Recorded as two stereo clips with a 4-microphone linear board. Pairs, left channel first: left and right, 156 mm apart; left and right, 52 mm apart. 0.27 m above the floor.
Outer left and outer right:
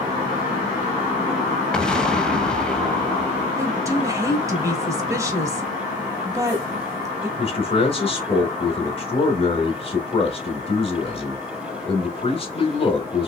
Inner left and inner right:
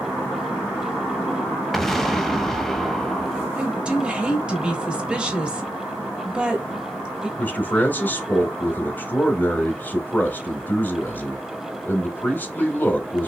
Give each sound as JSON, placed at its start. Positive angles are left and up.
{"t": 1.7, "sound": "an explosion", "side_deg": 5, "distance_m": 0.6}
{"t": 3.6, "sound": "a woman speaking", "side_deg": -20, "distance_m": 1.1}
{"t": 7.4, "sound": "a man speaking", "side_deg": 40, "distance_m": 1.2}